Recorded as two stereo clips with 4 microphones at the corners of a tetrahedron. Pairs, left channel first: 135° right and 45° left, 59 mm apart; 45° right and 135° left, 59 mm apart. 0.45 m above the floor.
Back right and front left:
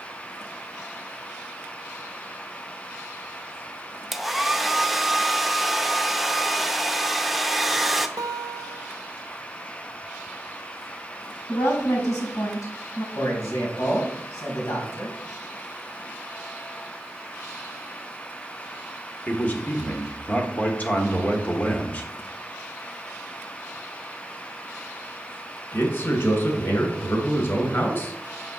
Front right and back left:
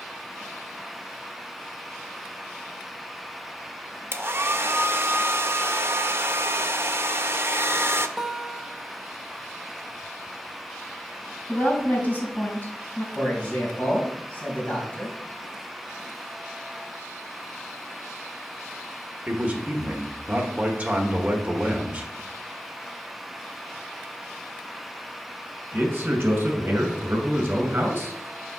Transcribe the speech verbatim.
Well, that is a point. For example, said the doctor, it was evening, not quite time to light the lamps. Did Sir Joseph enter Ursula's own house?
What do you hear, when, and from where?
4.1 s a hair dryer: 130° left, 0.5 m
8.2 s a guitar: 55° left, 0.7 m
11.5 s a woman speaking: 105° right, 4 m
13.2 s a man speaking: 105° right, 4 m
19.3 s a man speaking: straight behind, 1.2 m
25.7 s a man speaking: 175° right, 1.9 m